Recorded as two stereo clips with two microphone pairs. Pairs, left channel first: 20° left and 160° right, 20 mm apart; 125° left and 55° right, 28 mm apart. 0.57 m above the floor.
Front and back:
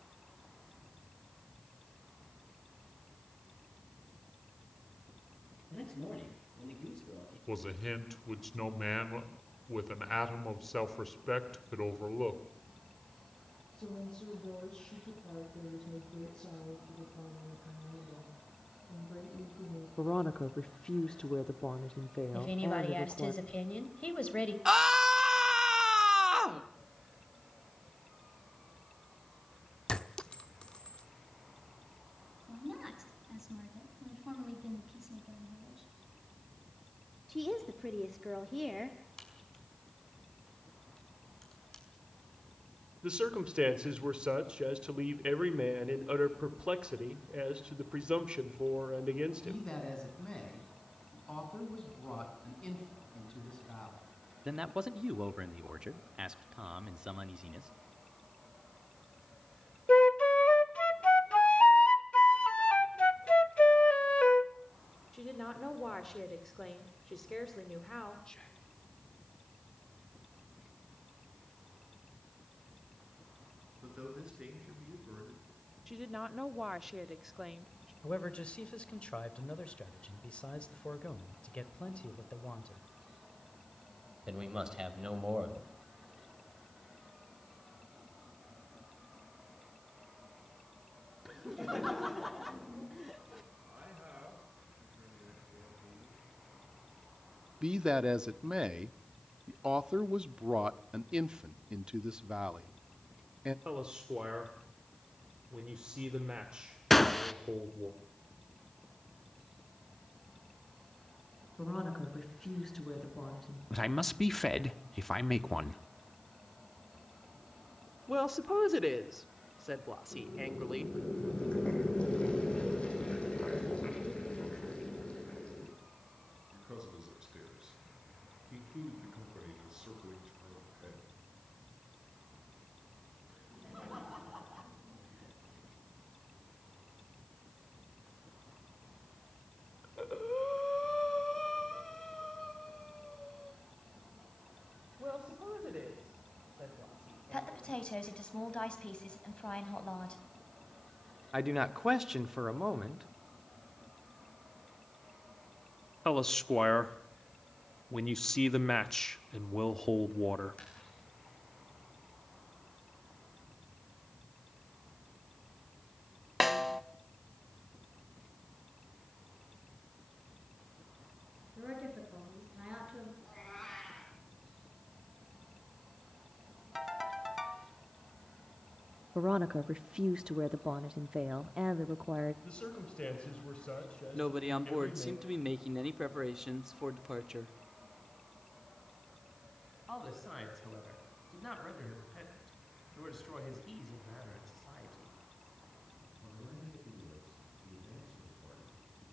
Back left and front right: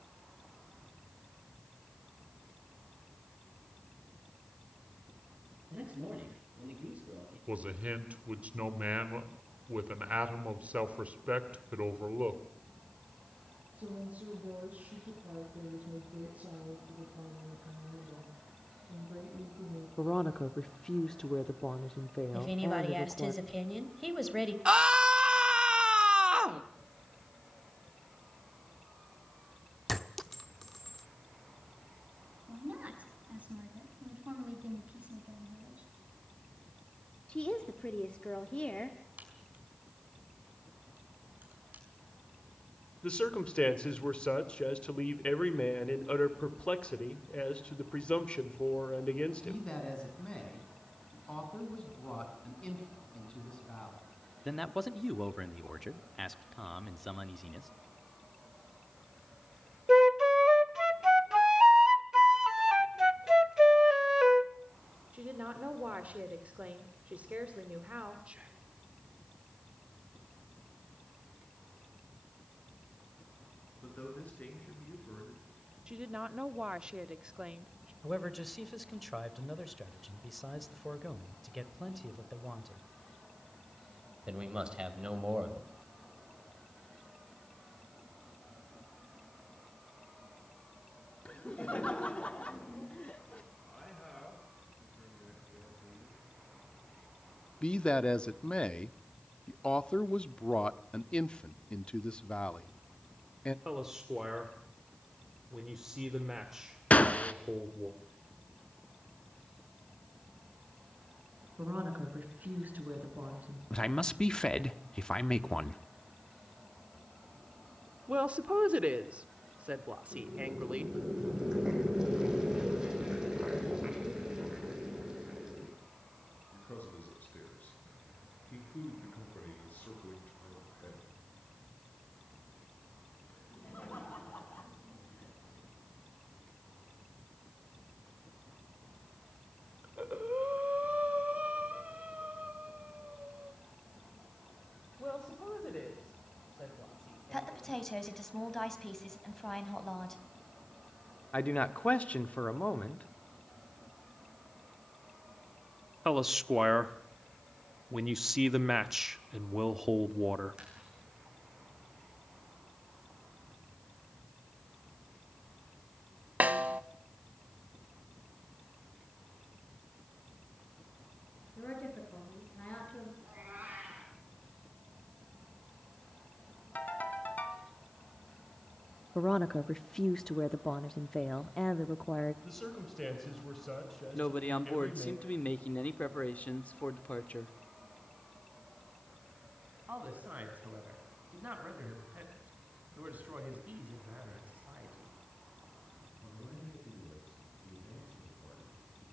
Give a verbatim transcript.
Was a hint which no man with an atom of self-respect could overlook. So when Sir Bors shook apart there was no great sorrow for the farmer Fernando, and greatly grieved. Veronica refused to wear the bonnet and veil. If anybody asked his opinion, he was ready. Ah! Why not? Asked Margaret, who had formerly been the peacemaker in the village. She is the prettiest girl here. The circumstances were such as to leave every man in utter perplexity as to the presumption for and against him. Be that as it may, Arthur was brought an infant into this valley. Then that wasn't you over in the orchard? Asked Tom in some uneasiness. She did not know why she had exclaimed. She scarcely knew how. But though this danger be averted, she did not know why she had exclaimed. However, Josephus contrived another stratagem besides the foregoing to get plenty of what they wanted. Then we must have no more of it. Be that as it may, the author was brought an infant into this valley. And tell us, squire, when you see the match, hold war. Veronica refused to wear the bonnet. But I must be fed if I make one. Well, suppose it is, said Flossie angrily. Your cousin is upstairs. He included the company in a circling term ahead. Well, suppose it is, said Flossie. Cut the potatoes into small diced pieces and fry in hot lard. I do not question for a moment. Tell us, squire, when you see the match and will hold water. There are difficulties, and I ought to have... Veronica refused to wear the bonnet and veil, and the required... The circumstances were such as... Nobody on board seemed to be making any preparations for departure. All this science, however, did not render him repentant, nor destroy his ease and manner in society. On arriving at the woods, he advanced to the party,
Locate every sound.
5.7 s a man speaking: 10° right, 8.5 m
7.5 s a man speaking: 55° right, 2.5 m
13.8 s a woman speaking: 25° right, 6 m
20.0 s a woman speaking: 60° left, 1.0 m
22.3 s a woman speaking: 40° left, 2.5 m
24.6 s a scream: 100° right, 1.0 m
29.9 s a clink: 45° left, 0.8 m
32.5 s a woman speaking: 80° right, 4.5 m
37.3 s a woman speaking: 110° left, 1.6 m
39.2 s a crack: 35° right, 5 m
43.0 s a man speaking: 170° left, 2 m
49.4 s a man speaking: 70° left, 7 m
54.5 s a man speaking: 150° right, 1.1 m
59.9 s a flute: 15° left, 0.6 m
65.1 s a woman speaking: 55° right, 2 m
68.2 s whispering: 20° right, 1.2 m
73.8 s a man speaking: 155° left, 9 m
75.9 s a woman speaking: 90° right, 1.0 m
78.0 s a man speaking: 35° left, 1.9 m
84.3 s a man speaking: 110° right, 3.5 m
91.2 s laughter: 120° left, 1.6 m
93.6 s a man speaking: 165° right, 8 m
97.6 s a man speaking: 170° left, 0.8 m
103.7 s a man speaking: 125° right, 2 m
106.9 s a gunshot: 105° left, 1.1 m
111.6 s a woman speaking: 50° right, 6 m
113.7 s a man speaking: 85° left, 1.0 m
118.1 s a woman speaking: 80° right, 1.3 m
120.1 s boiling: 10° left, 9 m
126.5 s a man speaking: 140° left, 8 m
133.3 s laughter: 130° left, 6 m
139.8 s breathing: 40° right, 2.5 m
145.0 s a woman speaking: 175° right, 3.5 m
147.3 s a woman speaking: 50° left, 3 m
151.3 s a man speaking: 135° left, 1.2 m
156.1 s a man speaking: 5° right, 1.0 m
160.6 s a splash: straight ahead, 8.5 m
166.4 s a snare drum: 75° right, 1.0 m
171.6 s a woman speaking: 155° left, 9.5 m
173.2 s a cat meowing: 55° right, 9 m
176.8 s a ringtone: 125° left, 2.5 m
179.2 s a woman speaking: 170° right, 0.7 m
182.4 s a man speaking: 45° left, 3 m
184.1 s a man speaking: 140° left, 1.4 m
189.9 s a woman speaking: 65° right, 5.5 m
196.2 s a man speaking: 100° left, 9 m